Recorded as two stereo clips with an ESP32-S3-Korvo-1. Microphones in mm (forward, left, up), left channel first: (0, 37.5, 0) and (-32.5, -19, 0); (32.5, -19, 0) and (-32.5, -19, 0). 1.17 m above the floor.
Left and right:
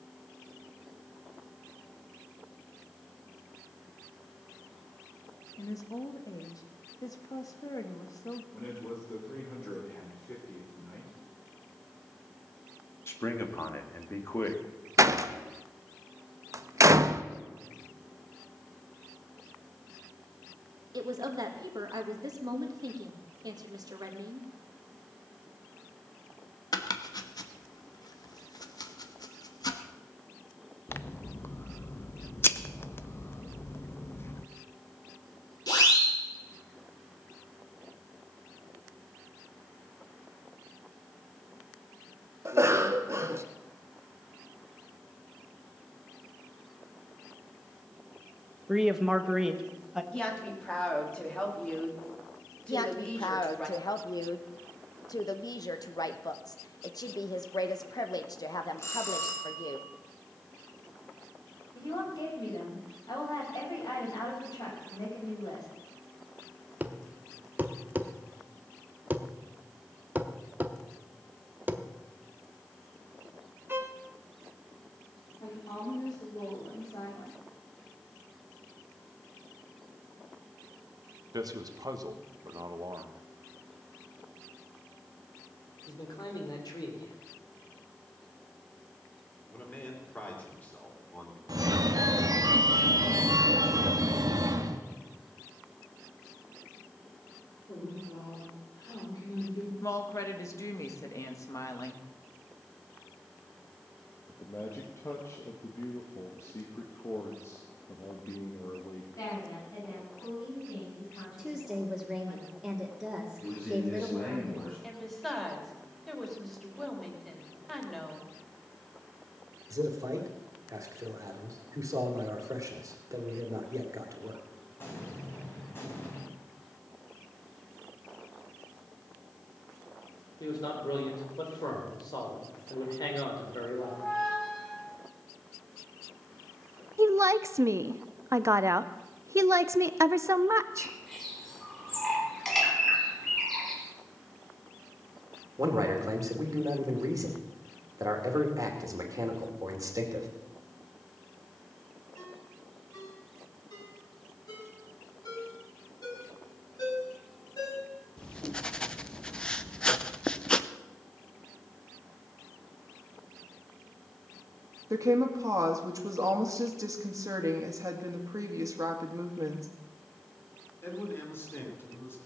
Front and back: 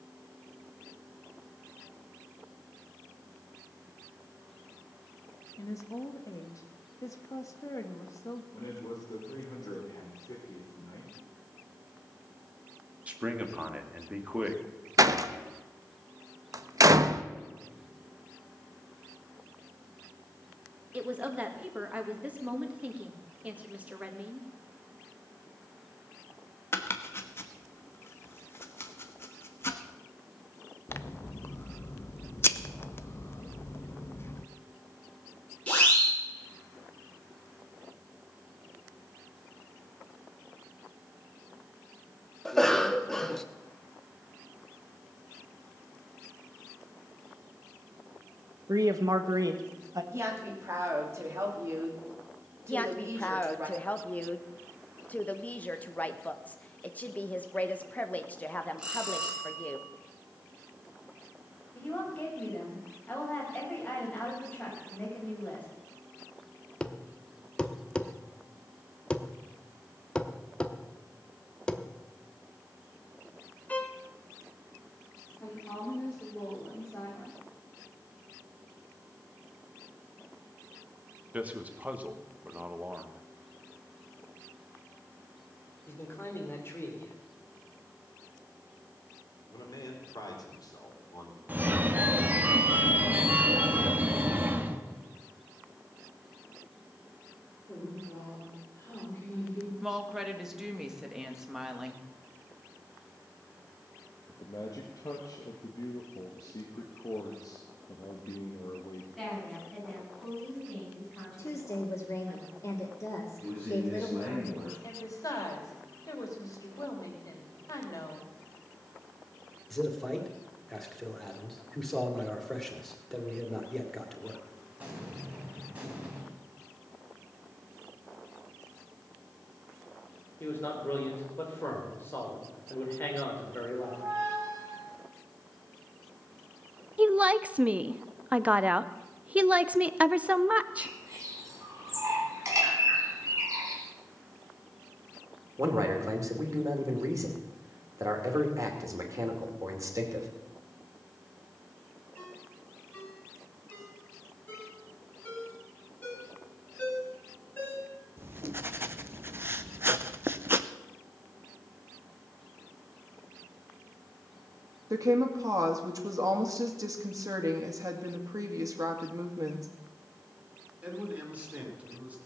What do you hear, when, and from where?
5.6 s a woman speaking: 35° left, 1.6 m
8.5 s a man speaking: 5° left, 3.5 m
13.1 s a man speaking: 110° left, 1.6 m
15.0 s a door slam: 155° right, 0.7 m
20.9 s a woman speaking: 110° right, 1.9 m
26.7 s chopping: 50° left, 1.1 m
30.9 s scissors: 30° left, 0.5 m
35.7 s a siren: 70° left, 5.5 m
42.5 s a cough: 80° right, 1.2 m
48.7 s a man speaking: 160° left, 1.1 m
50.1 s a woman speaking: 135° left, 3 m
52.7 s a woman speaking: 65° left, 1.1 m
58.8 s a bell: 105° left, 2.5 m
61.8 s a woman speaking: 70° left, 6 m
66.8 s a thud: 70° right, 0.8 m
73.7 s a violin: 65° right, 1.1 m
75.4 s a woman speaking: 65° left, 3.5 m
81.3 s a man speaking: 115° right, 1.5 m
85.9 s a man speaking: 55° left, 3.5 m
89.5 s a man speaking: 5° right, 4 m
91.5 s a phone ringing: 120° right, 1.0 m
97.7 s a woman speaking: 55° left, 4.5 m
99.8 s a woman speaking: 100° left, 1.8 m
104.3 s a man speaking: 15° left, 1.5 m
109.2 s a woman speaking: 90° left, 9 m
111.4 s a woman speaking: 35° right, 2 m
113.4 s a man speaking: 125° left, 9 m
114.8 s a woman speaking: 25° right, 3 m
119.7 s a man speaking: 85° right, 2.5 m
124.8 s an explosion: 115° left, 3.5 m
130.4 s a man speaking: 55° left, 4 m
133.8 s a squeak: 135° left, 4.5 m
137.0 s a woman speaking: 120° right, 0.5 m
140.8 s a bird: 140° left, 4.5 m
145.6 s a man speaking: 145° right, 2.5 m
152.2 s a ringtone: 65° left, 6 m
158.2 s writing: 135° left, 0.5 m
164.9 s a woman speaking: 150° right, 2 m
170.8 s a man speaking: 115° left, 3 m